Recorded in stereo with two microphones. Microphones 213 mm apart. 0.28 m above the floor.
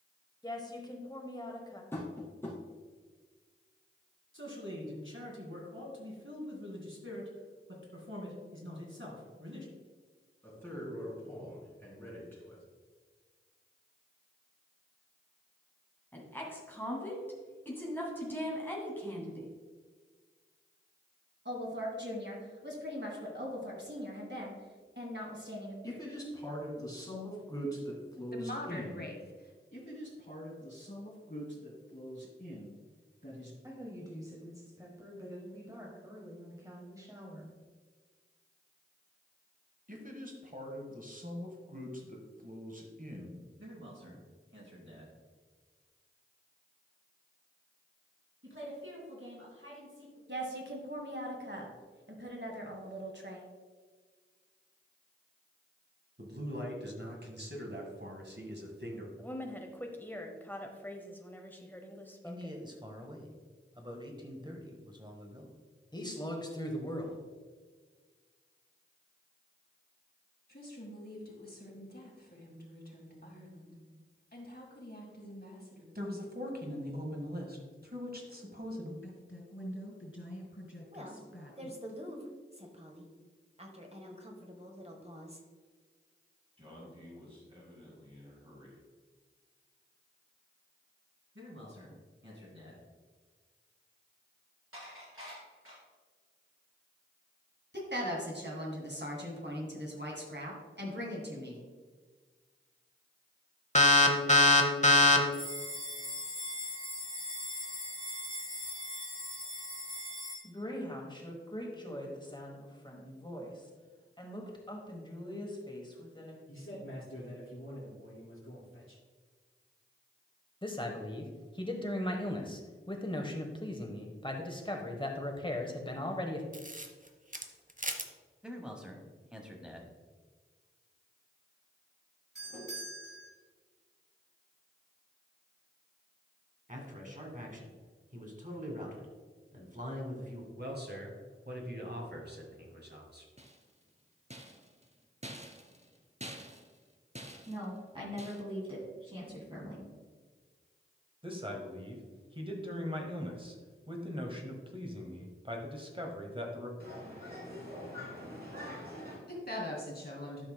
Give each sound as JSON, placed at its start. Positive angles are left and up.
{"t": 0.4, "sound": "a woman speaking", "side_deg": 20, "distance_m": 1.2}
{"t": 1.9, "sound": "tapping", "side_deg": 10, "distance_m": 3.0}
{"t": 4.3, "sound": "a man speaking", "side_deg": -65, "distance_m": 2.5}
{"t": 10.4, "sound": "a man speaking", "side_deg": 10, "distance_m": 3.5}
{"t": 16.1, "sound": "a woman speaking", "side_deg": 10, "distance_m": 1.9}
{"t": 21.4, "sound": "a woman speaking", "side_deg": -55, "distance_m": 2.0}
{"t": 25.8, "sound": "a man speaking", "side_deg": 15, "distance_m": 2.5}
{"t": 28.3, "sound": "a woman speaking", "side_deg": 45, "distance_m": 1.3}
{"t": 29.7, "sound": "a man speaking", "side_deg": 40, "distance_m": 2.5}
{"t": 33.6, "sound": "a woman speaking", "side_deg": -15, "distance_m": 1.4}
{"t": 39.9, "sound": "a man speaking", "side_deg": -40, "distance_m": 1.2}
{"t": 43.6, "sound": "a man speaking", "side_deg": -65, "distance_m": 3.5}
{"t": 48.4, "sound": "a woman speaking", "side_deg": -70, "distance_m": 3.0}
{"t": 50.3, "sound": "a woman speaking", "side_deg": -55, "distance_m": 1.6}
{"t": 56.2, "sound": "a man speaking", "side_deg": -55, "distance_m": 1.6}
{"t": 59.2, "sound": "a woman speaking", "side_deg": 10, "distance_m": 0.9}
{"t": 62.2, "sound": "a man speaking", "side_deg": -20, "distance_m": 1.2}
{"t": 65.9, "sound": "a man speaking", "side_deg": 20, "distance_m": 1.2}
{"t": 70.5, "sound": "a woman speaking", "side_deg": 50, "distance_m": 2.0}
{"t": 76.0, "sound": "a woman speaking", "side_deg": -45, "distance_m": 1.7}
{"t": 79.0, "sound": "a woman speaking", "side_deg": 70, "distance_m": 3.5}
{"t": 80.9, "sound": "a woman speaking", "side_deg": -30, "distance_m": 1.2}
{"t": 86.6, "sound": "a man speaking", "side_deg": -25, "distance_m": 2.5}
{"t": 91.3, "sound": "a man speaking", "side_deg": -65, "distance_m": 2.5}
{"t": 94.7, "sound": "dishes clattering", "side_deg": -80, "distance_m": 3.0}
{"t": 97.7, "sound": "a woman speaking", "side_deg": -55, "distance_m": 2.0}
{"t": 103.8, "sound": "an alarm", "side_deg": 35, "distance_m": 0.8}
{"t": 105.3, "sound": "a bell", "side_deg": -20, "distance_m": 3.0}
{"t": 110.4, "sound": "a woman speaking", "side_deg": 20, "distance_m": 1.6}
{"t": 116.5, "sound": "a man speaking", "side_deg": 70, "distance_m": 2.5}
{"t": 120.6, "sound": "a man speaking", "side_deg": 25, "distance_m": 0.9}
{"t": 126.5, "sound": "a camera shutter", "side_deg": -40, "distance_m": 0.8}
{"t": 128.4, "sound": "a man speaking", "side_deg": -5, "distance_m": 1.3}
{"t": 132.3, "sound": "a doorbell", "side_deg": -50, "distance_m": 3.5}
{"t": 136.7, "sound": "a man speaking", "side_deg": -40, "distance_m": 2.0}
{"t": 140.6, "sound": "a man speaking", "side_deg": -50, "distance_m": 1.8}
{"t": 143.4, "sound": "a rattle", "side_deg": -30, "distance_m": 0.8}
{"t": 147.5, "sound": "a woman speaking", "side_deg": -25, "distance_m": 2.5}
{"t": 151.2, "sound": "a man speaking", "side_deg": -25, "distance_m": 1.2}
{"t": 156.8, "sound": "a bird", "side_deg": -45, "distance_m": 2.5}
{"t": 159.3, "sound": "a woman speaking", "side_deg": 50, "distance_m": 2.5}